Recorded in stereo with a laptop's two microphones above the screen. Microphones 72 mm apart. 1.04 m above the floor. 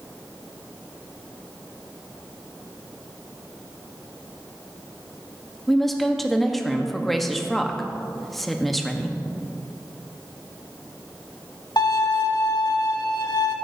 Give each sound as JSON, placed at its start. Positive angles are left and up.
{"t": 5.7, "sound": "a woman speaking", "side_deg": 5, "distance_m": 1.2}
{"t": 11.8, "sound": "a violin", "side_deg": 65, "distance_m": 1.1}